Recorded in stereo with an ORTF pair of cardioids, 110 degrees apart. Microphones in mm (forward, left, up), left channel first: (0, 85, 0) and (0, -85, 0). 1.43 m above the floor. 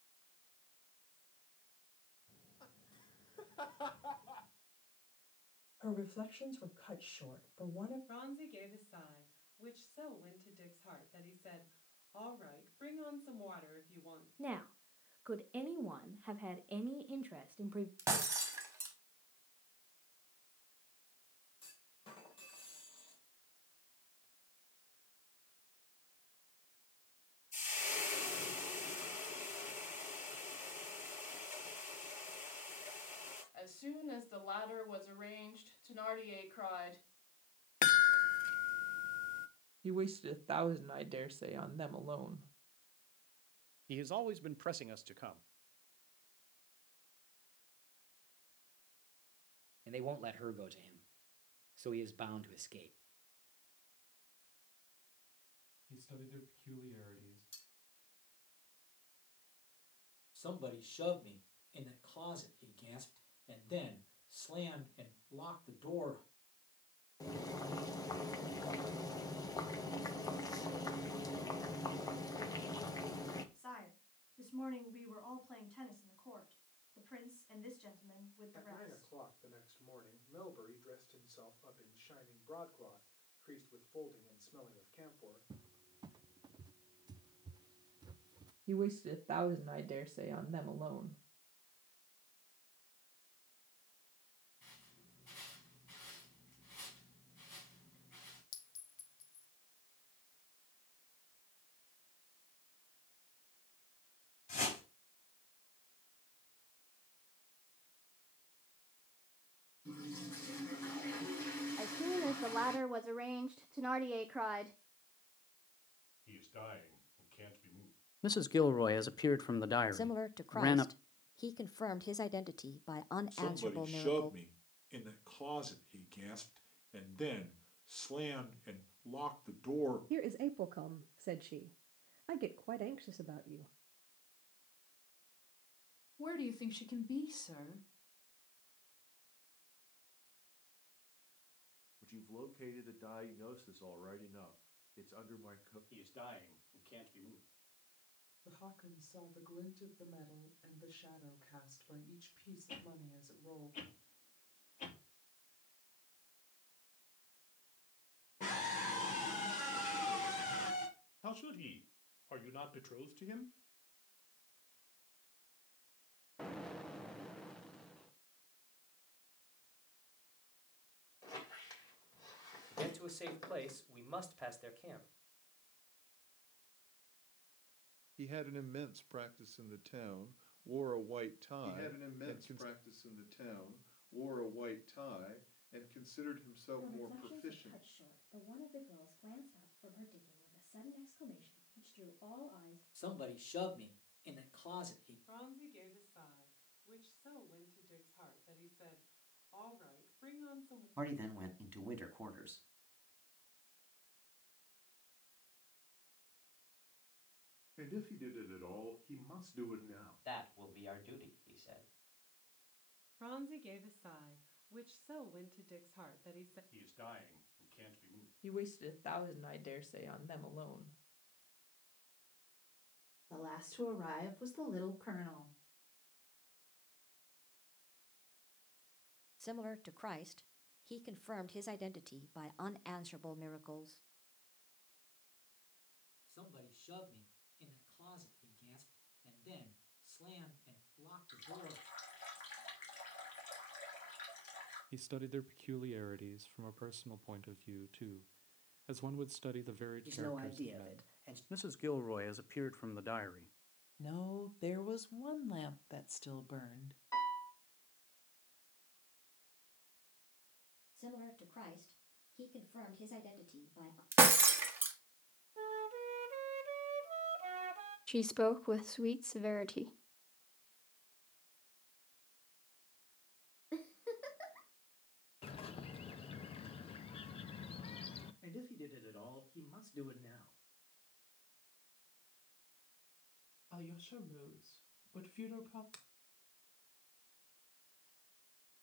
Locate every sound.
2.3 s laughter: 30° left, 1.6 m
5.8 s a woman speaking: 30° left, 5 m
8.1 s a woman speaking: 40° left, 6.5 m
14.4 s a woman speaking: 10° right, 1.4 m
18.0 s breaking glass: 15° right, 2.5 m
21.6 s a clunk: 30° left, 3.5 m
27.5 s frying: 45° left, 7 m
33.5 s a woman speaking: 60° left, 3 m
37.8 s a chime: 55° left, 0.8 m
39.8 s a woman speaking: 35° right, 1.0 m
43.9 s a man speaking: 60° right, 0.6 m
49.9 s a man speaking: 50° right, 0.9 m
55.9 s a man speaking: 45° left, 6 m
57.5 s cutlery clinking: 35° left, 5.5 m
60.4 s a man speaking: 30° left, 3.5 m
67.2 s boiling: 20° left, 1.1 m
73.5 s a woman speaking: 5° left, 4 m
78.5 s a man speaking: 25° left, 6 m
85.5 s a cupboard door: 25° right, 0.6 m
88.7 s a woman speaking: 40° right, 1.0 m
94.6 s footsteps: 15° left, 5 m
98.5 s a clink: 65° left, 1.1 m
104.5 s a whoosh: 45° left, 5.5 m
109.8 s a toilet flushing: 15° left, 6 m
111.8 s a woman speaking: 5° right, 0.7 m
116.3 s a man speaking: 50° left, 4 m
118.2 s a man speaking: 25° left, 0.6 m
119.9 s a woman speaking: 20° left, 0.5 m
123.3 s a man speaking: 5° left, 1.8 m
130.1 s a woman speaking: 60° right, 0.6 m
136.2 s a woman speaking: 25° left, 2 m
142.0 s a man speaking: 15° left, 1.8 m
145.9 s a man speaking: 35° left, 4 m
148.4 s a woman speaking: 25° left, 6 m
152.7 s a whoosh: 50° left, 3 m
158.4 s a scream: 50° left, 5.5 m
161.2 s a man speaking: 45° left, 2 m
166.4 s an explosion: 5° left, 1.2 m
171.2 s a squeak: 25° left, 3 m
172.7 s a man speaking: straight ahead, 2.5 m
178.2 s a man speaking: 40° right, 0.7 m
181.6 s a man speaking: 60° left, 2.5 m
186.8 s a woman speaking: 55° left, 2.5 m
192.9 s a man speaking: 50° left, 3 m
195.3 s a woman speaking: 30° left, 6 m
201.0 s a man speaking: 10° right, 2.5 m
207.8 s a man speaking: straight ahead, 2.5 m
210.2 s a man speaking: 40° left, 6.5 m
213.2 s a woman speaking: 5° right, 1.8 m
216.7 s a man speaking: 20° left, 6 m
218.4 s a woman speaking: 45° left, 1.5 m
223.3 s a woman speaking: 15° left, 4 m
229.4 s a woman speaking: straight ahead, 0.9 m
236.3 s a man speaking: 60° left, 3.5 m
241.3 s a running tap: 50° left, 3 m
244.9 s a man speaking: 45° right, 0.6 m
250.1 s a man speaking: 10° right, 1.7 m
251.5 s a man speaking: 15° left, 0.6 m
254.0 s a woman speaking: 35° left, 0.9 m
257.1 s a piano: 20° left, 1.7 m
261.0 s a woman speaking: 50° left, 3 m
264.1 s breaking glass: 15° right, 1.7 m
265.6 s a flute: 40° right, 0.9 m
268.1 s a woman speaking: 5° left, 0.7 m
273.7 s a giggle: 10° left, 2.5 m
275.4 s a bird: 35° left, 0.7 m
278.4 s a man speaking: 20° left, 3 m
283.7 s a woman speaking: 45° left, 6.5 m
285.9 s a finger snap: 5° left, 1.7 m